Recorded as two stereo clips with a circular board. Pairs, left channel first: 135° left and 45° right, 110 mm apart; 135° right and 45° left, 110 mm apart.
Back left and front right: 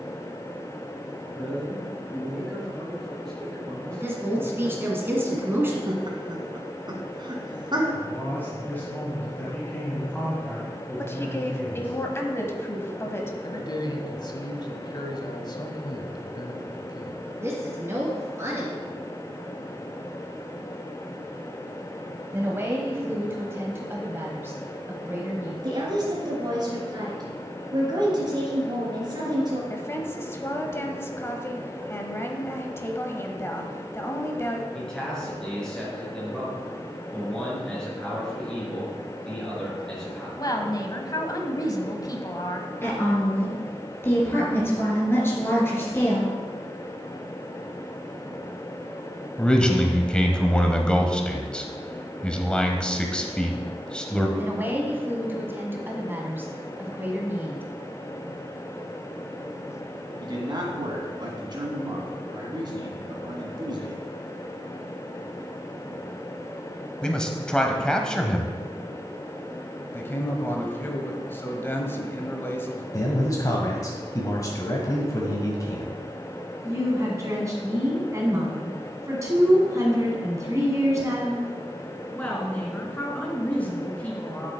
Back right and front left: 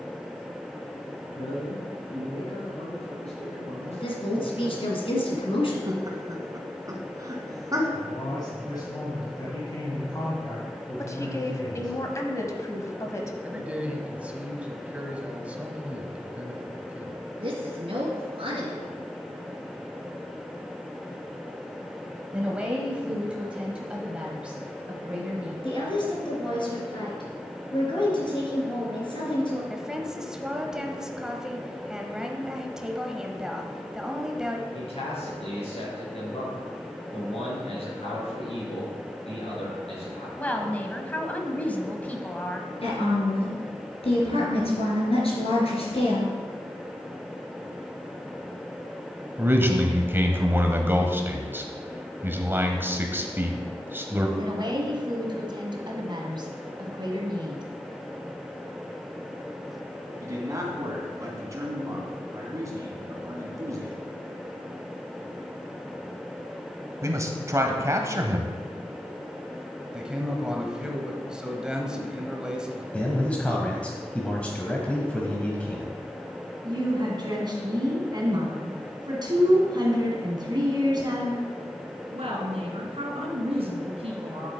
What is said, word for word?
This old speech that was instant emotional. He lost this home that became the compact with But he gave a American more peace. eminent proof of it. Today, it seems it carries on so many identical themes. This is no fun. Then away he flew to attend to other matters of greater need. The eldest of the boys replied, "We're going to take him home and sell him to..." And Francis swallowed down his coffee and rang the table handbell, the only bell he tacitly accepted them both, the one as a powerful evil, the other as a power. Well, neighbor, how unreasonable people are. At Armory, the apartments were on a much larger scale. Originally, he came from one of the Gulf states. He's lying six feet, slurp. And away he flew to attend to other matters of greater need. He did not work like the German army by reasoning, but by enthusiasm. We must try to capture him. They came upon a field that was so dense and interlaced. Then, with his comrades, he marched directly for the Indian king. You have drenched me and mine for two hundred and three years, madam. Well, neighbor, how unreasonable people are.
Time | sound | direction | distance
1.4 | a man speaking | 115° right | 3.5 m
3.9 | a woman speaking | 110° right | 2 m
5.9 | laughter | 5° right | 2 m
7.9 | a man speaking | 160° right | 2.0 m
11.0 | a woman speaking | 175° right | 1.1 m
13.4 | a man speaking | 115° left | 1.3 m
17.4 | a woman speaking | 20° left | 2 m
22.3 | a woman speaking | 20° right | 1.0 m
25.6 | a woman speaking | 95° right | 3 m
29.7 | a woman speaking | 120° left | 1.0 m
34.7 | a man speaking | 140° right | 4.5 m
40.4 | a woman speaking | 160° left | 1.1 m
42.8 | a woman speaking | 155° right | 3 m
49.4 | a man speaking | 70° left | 1.0 m
54.4 | a woman speaking | 20° left | 1.7 m
60.2 | a man speaking | 10° right | 2.5 m
67.0 | a man speaking | 60° left | 1.0 m
69.9 | a man speaking | 115° left | 1.2 m
72.9 | a man speaking | 155° left | 1.2 m
76.6 | a woman speaking | 10° left | 2.5 m
82.1 | a woman speaking | 60° left | 2.5 m